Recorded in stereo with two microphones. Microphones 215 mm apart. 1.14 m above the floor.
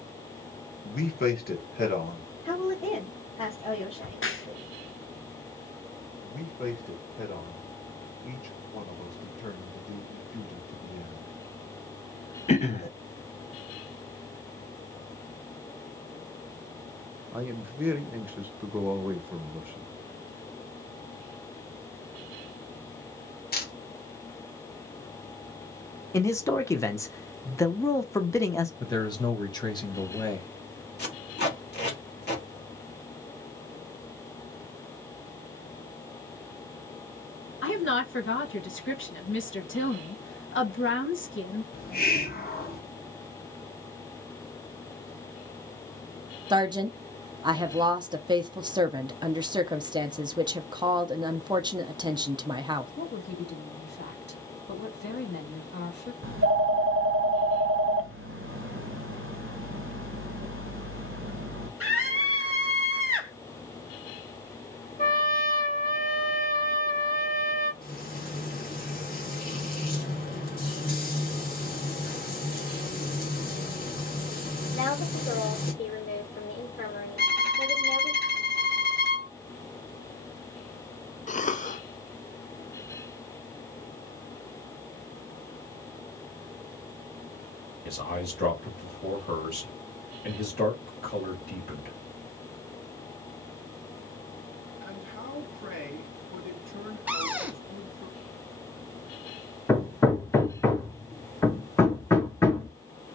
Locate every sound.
0.8 s a man speaking: 45° left (ahead or behind), 1.3 m
2.4 s a woman speaking: 30° left (ahead or behind), 1.4 m
4.0 s a crack: 75° left (ahead or behind), 0.7 m
6.2 s a man speaking: 30° left (ahead or behind), 1.2 m
12.5 s throat clearing: 30° left (ahead or behind), 0.6 m
17.3 s a man speaking: 10° right (ahead or behind), 0.9 m
23.5 s a camera shutter: 45° left (ahead or behind), 1.2 m
26.1 s a man speaking: 15° left (ahead or behind), 0.8 m
28.8 s a man speaking: 20° left (ahead or behind), 1.2 m
31.0 s tape being pulled: 55° left (ahead or behind), 2 m
37.6 s a woman speaking: 65° left (ahead or behind), 1.1 m
41.7 s a hiss: 45° left (ahead or behind), 1.0 m
46.5 s a woman speaking: 20° right (ahead or behind), 0.5 m
53.0 s a woman speaking: 55° left (ahead or behind), 2.5 m
56.2 s a phone ringing: 70° right (ahead or behind), 0.6 m
61.8 s a scream: 85° left, 2.0 m
65.0 s a trumpet: 40° left (ahead or behind), 1.2 m
67.8 s frying: 45° left (ahead or behind), 1.6 m
74.7 s a woman speaking: 70° left (ahead or behind), 2.5 m
77.2 s a violin: 45° right (ahead or behind), 1.0 m
81.3 s a cough: 35° left (ahead or behind), 0.5 m
87.8 s a man speaking: 45° left (ahead or behind), 1.8 m
94.8 s a man speaking: 70° left (ahead or behind), 1.9 m
97.1 s a cupboard door: 10° right (ahead or behind), 0.6 m
99.7 s hammering: 10° left (ahead or behind), 0.8 m